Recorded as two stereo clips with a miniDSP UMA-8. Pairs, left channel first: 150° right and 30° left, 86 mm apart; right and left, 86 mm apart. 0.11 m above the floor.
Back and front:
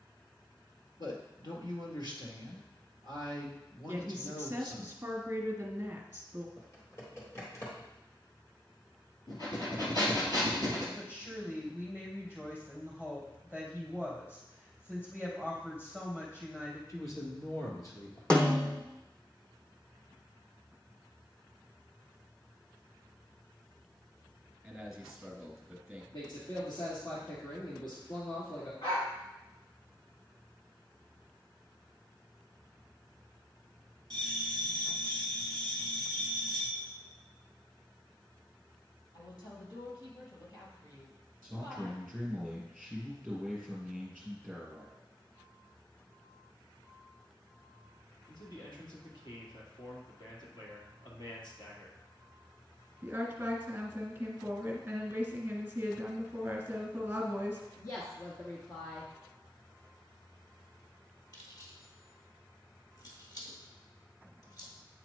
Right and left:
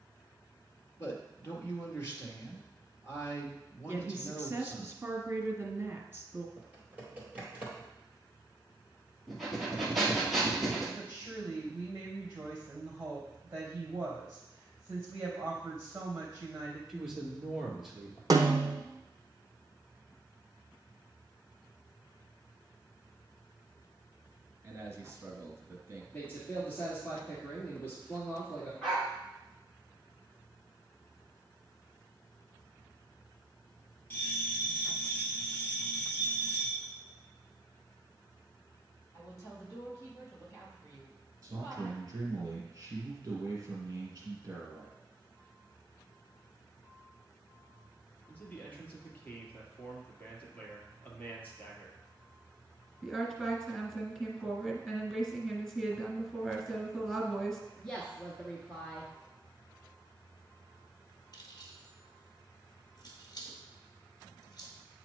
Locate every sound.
1.0 s a man speaking: 140° right, 1.9 m
3.9 s a woman speaking: 70° left, 1.1 m
6.6 s typing on a keyboard: 160° left, 3 m
9.3 s breathing: 175° left, 2 m
10.9 s a woman speaking: 145° left, 3 m
16.9 s a man speaking: 170° left, 1.9 m
18.3 s a snare drum: 130° left, 0.9 m
24.6 s a man speaking: 110° left, 1.6 m
26.1 s a man speaking: 155° right, 2 m
28.8 s a dog barking: 175° right, 3 m
34.1 s a bell: 155° right, 1.9 m
39.1 s a woman speaking: 135° right, 3.5 m
41.4 s a man speaking: 125° left, 2.5 m
48.3 s a man speaking: 155° right, 2.5 m
53.0 s a woman speaking: 10° right, 1.4 m
57.8 s a woman speaking: 165° right, 1.3 m
61.3 s keys jangling: 120° right, 1.8 m